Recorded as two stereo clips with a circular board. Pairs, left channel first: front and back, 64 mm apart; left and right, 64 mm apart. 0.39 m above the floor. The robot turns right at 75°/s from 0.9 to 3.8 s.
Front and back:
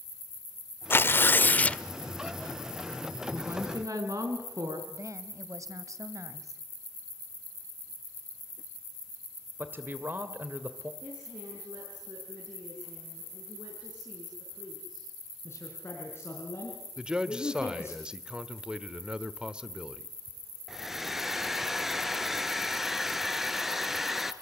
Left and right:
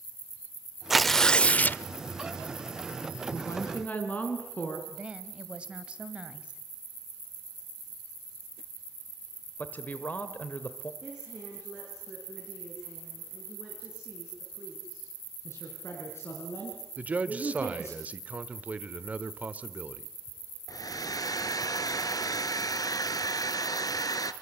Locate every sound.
0.9 s tearing paper: 5° right, 0.6 m; by 1.8 s 60° left, 0.6 m
3.3 s a woman speaking: 120° left, 4.5 m; by 4.8 s 155° left, 4.5 m
4.9 s a woman speaking: 160° right, 2.0 m
9.6 s a man speaking: 140° left, 1.7 m
11.0 s a woman speaking: 160° right, 6.5 m
15.4 s a man speaking: 50° left, 4.5 m
17.0 s a man speaking: 120° right, 1.1 m
20.7 s a hair dryer: 95° left, 1.3 m